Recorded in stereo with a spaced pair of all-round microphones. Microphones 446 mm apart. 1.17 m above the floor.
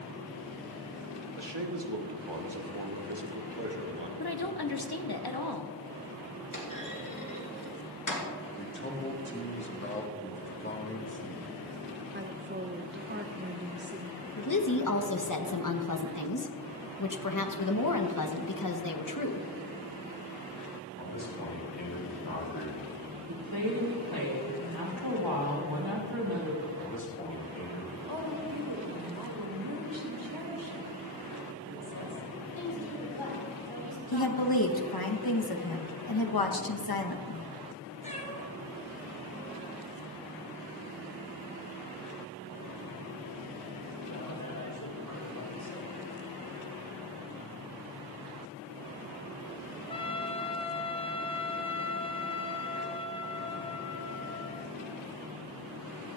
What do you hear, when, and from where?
1.4 s a man speaking: 65° right (ahead or behind), 1.3 m
4.2 s a woman speaking: 55° left (ahead or behind), 1.0 m
6.5 s a clunk: 45° left (ahead or behind), 3 m
8.6 s a man speaking: 25° left (ahead or behind), 1.7 m
12.1 s a woman speaking: 25° right (ahead or behind), 0.6 m
14.4 s a woman speaking: 45° left (ahead or behind), 1.0 m
21.0 s a man speaking: 85° left, 4 m
23.3 s a woman speaking: 80° right, 3 m
26.8 s a man speaking: 55° left (ahead or behind), 3 m
28.1 s a woman speaking: 70° right (ahead or behind), 2.5 m
32.4 s a woman speaking: 80° left, 4.5 m
34.1 s a woman speaking: 55° left (ahead or behind), 1.0 m
38.0 s a cat meowing: 15° left (ahead or behind), 1.6 m
44.1 s a man speaking: 50° left (ahead or behind), 4 m
49.9 s a trumpet: 15° left (ahead or behind), 0.6 m